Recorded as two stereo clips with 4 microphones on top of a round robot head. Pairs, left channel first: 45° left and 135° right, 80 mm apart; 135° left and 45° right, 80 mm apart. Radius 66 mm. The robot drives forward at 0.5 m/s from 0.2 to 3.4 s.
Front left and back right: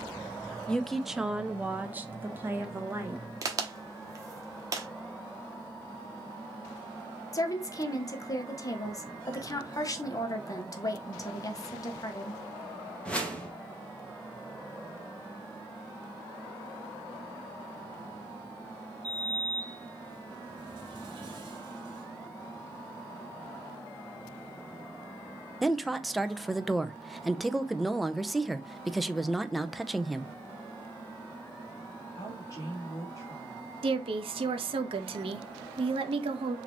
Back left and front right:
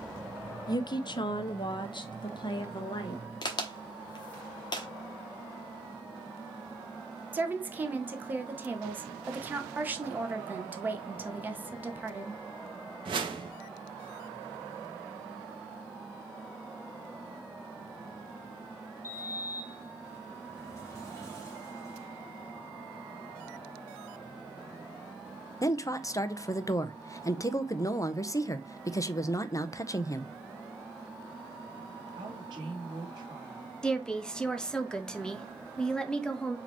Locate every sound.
0.7 s a woman speaking: 120° left, 0.6 m; by 3.2 s 165° left, 1.6 m
3.4 s a crack: 175° left, 1.0 m
7.3 s a woman speaking: 15° left, 1.0 m
13.1 s a whoosh: 30° right, 1.6 m
19.0 s a sliding door: 165° right, 1.9 m
25.6 s a woman speaking: 135° left, 0.6 m
32.1 s a woman speaking: 10° right, 2 m
33.8 s a woman speaking: 145° right, 0.8 m